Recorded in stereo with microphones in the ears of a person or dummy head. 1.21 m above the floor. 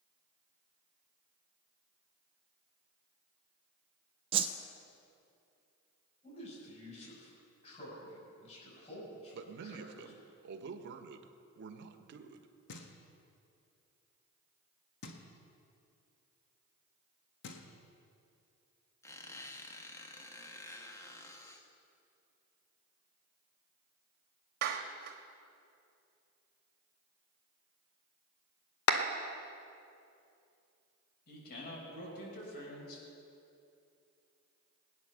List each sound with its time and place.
4.3 s a whoosh: 25° right (ahead or behind), 0.7 m
6.2 s a man speaking: 45° left (ahead or behind), 6 m
9.3 s a man speaking: 60° right (ahead or behind), 1.2 m
12.7 s knocking: 60° left (ahead or behind), 1.4 m
19.0 s a squeak: 10° left (ahead or behind), 1.1 m
24.6 s a clap: 60° right (ahead or behind), 1.2 m
28.9 s a clap: 65° left (ahead or behind), 0.9 m
31.3 s a man speaking: 60° left (ahead or behind), 6.5 m